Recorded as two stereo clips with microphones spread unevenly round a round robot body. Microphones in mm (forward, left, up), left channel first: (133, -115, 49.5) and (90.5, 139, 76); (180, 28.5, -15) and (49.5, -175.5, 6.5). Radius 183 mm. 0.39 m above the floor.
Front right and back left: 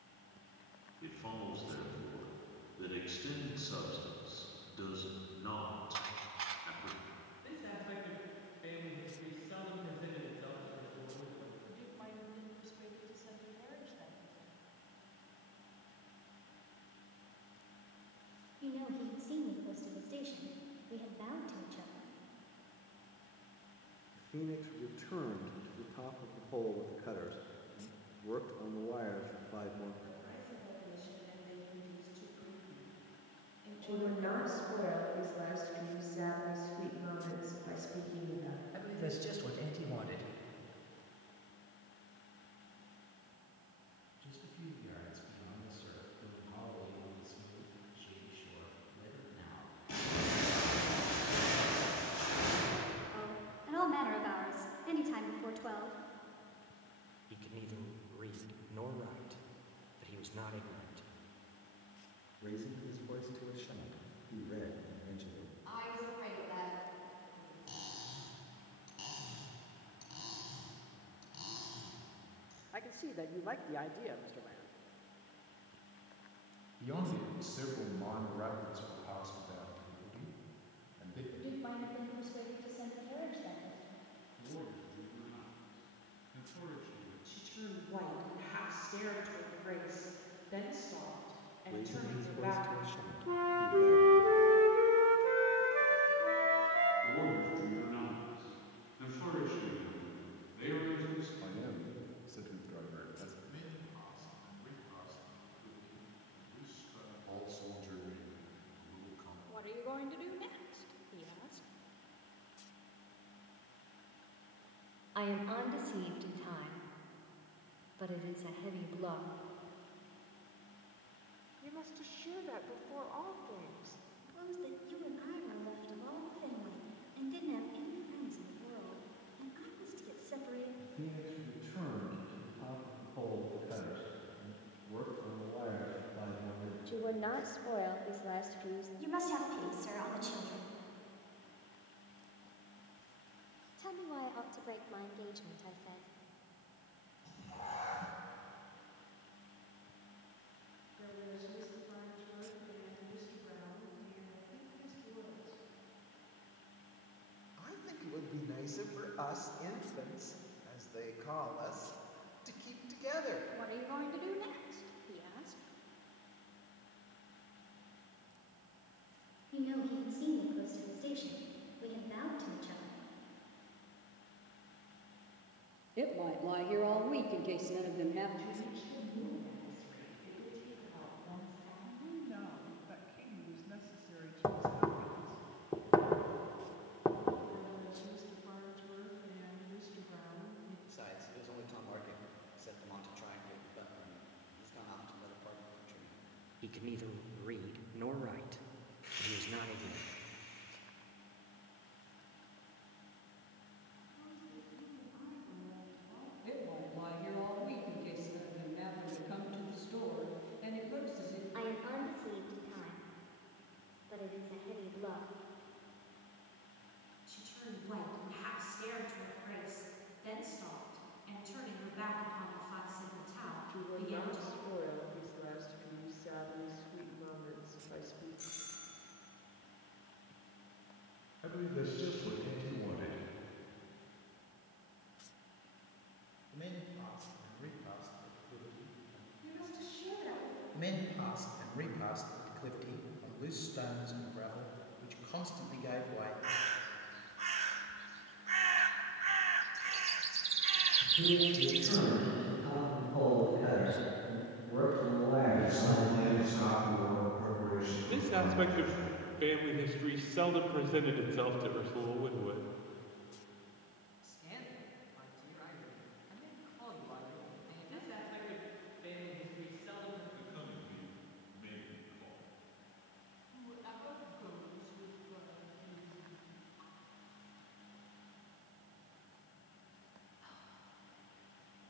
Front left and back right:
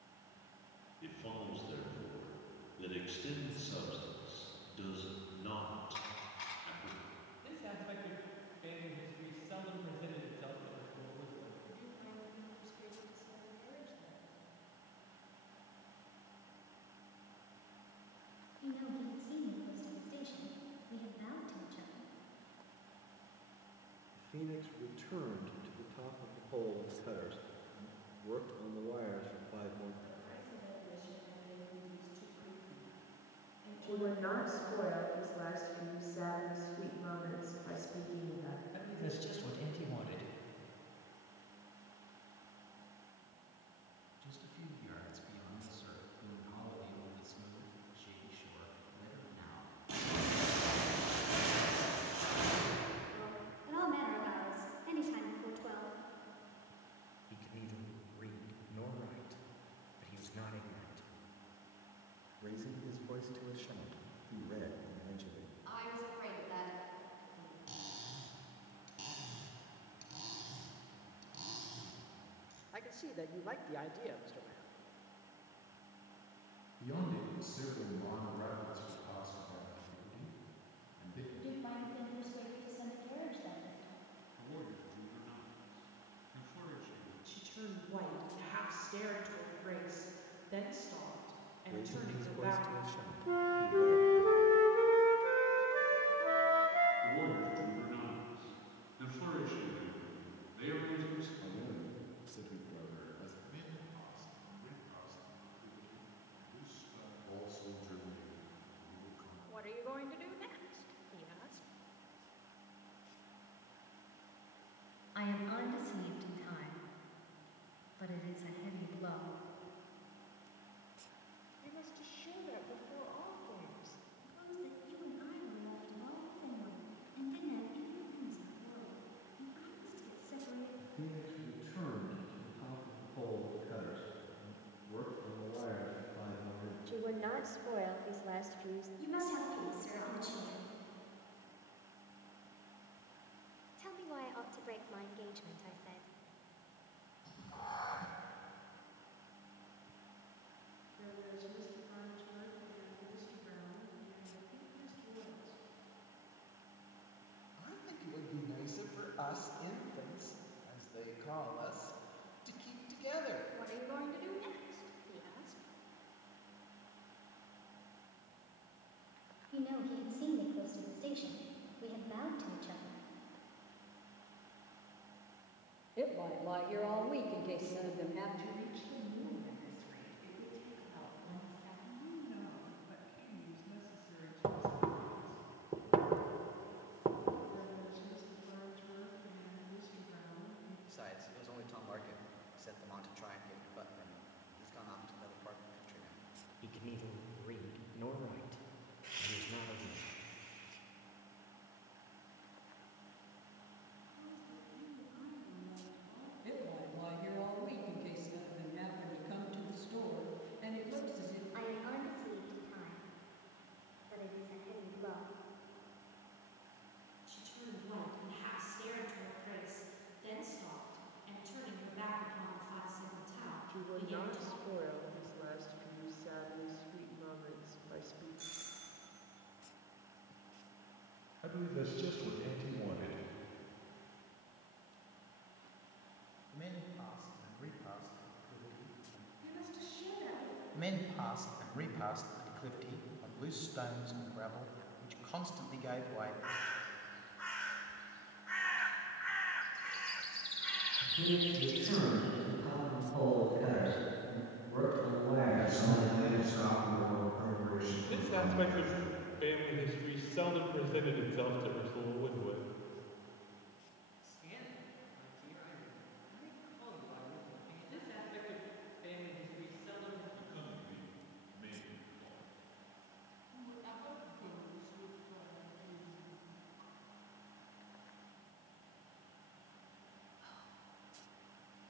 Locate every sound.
1.0 s a man speaking: 5° right, 4.5 m
6.0 s dishes clattering: 75° left, 1.0 m
7.4 s a man speaking: 55° right, 2.5 m
11.6 s a woman speaking: 10° left, 4 m
18.6 s a woman speaking: 35° left, 1.9 m
24.1 s a man speaking: 110° right, 0.8 m
30.0 s a woman speaking: 45° right, 5.5 m
33.8 s a woman speaking: 20° right, 4 m
38.7 s a man speaking: 5° right, 2.0 m
44.2 s a man speaking: 135° right, 2.5 m
49.9 s crumpling: 100° right, 5 m
53.1 s a woman speaking: 155° right, 1.3 m
57.3 s a man speaking: 30° left, 1.5 m
62.4 s a man speaking: 110° right, 1.4 m
65.7 s a woman speaking: 95° right, 4 m
67.7 s cutlery clinking: 60° right, 1.9 m
72.7 s a man speaking: 20° right, 0.9 m
76.8 s a man speaking: 10° left, 2.5 m
81.3 s a woman speaking: 10° right, 2 m
84.4 s a man speaking: 135° right, 2 m
87.2 s a woman speaking: 105° right, 1.5 m
91.7 s a man speaking: 50° right, 1.0 m
93.3 s a flute: 170° left, 0.6 m
97.0 s a man speaking: 95° right, 4.5 m
101.4 s a man speaking: straight ahead, 3 m
103.4 s a man speaking: 70° right, 3.5 m
107.3 s a man speaking: 65° left, 2 m
109.5 s a woman speaking: 20° right, 1.2 m
115.2 s a woman speaking: 30° left, 1.7 m
121.6 s a woman speaking: 15° left, 1.4 m
124.2 s a woman speaking: 60° left, 1.8 m
130.8 s a man speaking: 5° right, 2.5 m
136.9 s a woman speaking: 90° right, 0.8 m
139.0 s a woman speaking: 5° left, 4 m
143.8 s a woman speaking: 20° right, 0.9 m
147.2 s a cat meowing: 15° right, 1.4 m
151.0 s a woman speaking: 85° right, 4.5 m
157.6 s a woman speaking: 5° right, 1.9 m
163.5 s a woman speaking: 170° left, 1.0 m
169.5 s a woman speaking: 50° right, 1.7 m
176.0 s a woman speaking: 140° left, 0.8 m
178.4 s a woman speaking: 90° right, 5 m
181.8 s a woman speaking: 15° left, 2.5 m
184.4 s knocking: 110° right, 0.6 m
187.5 s a woman speaking: straight ahead, 3 m
190.9 s a man speaking: 30° right, 2 m
196.6 s a man speaking: 70° left, 0.9 m
199.0 s laughter: 75° right, 1.8 m
204.0 s a woman speaking: 100° right, 3.5 m
206.4 s a woman speaking: 80° right, 3 m
211.5 s a woman speaking: 170° right, 1.0 m
217.3 s a woman speaking: 60° right, 5 m
223.7 s a woman speaking: 110° right, 1.1 m
228.4 s a doorbell: 95° right, 3 m
231.4 s a man speaking: 95° right, 1.5 m
236.5 s a man speaking: 25° right, 1.8 m
239.4 s a woman speaking: 125° right, 3.5 m
240.7 s a man speaking: 35° right, 2 m
246.4 s a bird: 120° left, 0.5 m
251.0 s a man speaking: 115° right, 3.5 m
255.4 s a man speaking: 115° right, 4 m
258.1 s a man speaking: 45° left, 1.5 m
264.2 s a man speaking: 5° right, 3.5 m
267.9 s a man speaking: 10° right, 5 m
270.3 s a man speaking: 80° right, 4.5 m
273.5 s a woman speaking: 70° right, 3 m
280.4 s whispering: 110° right, 2.0 m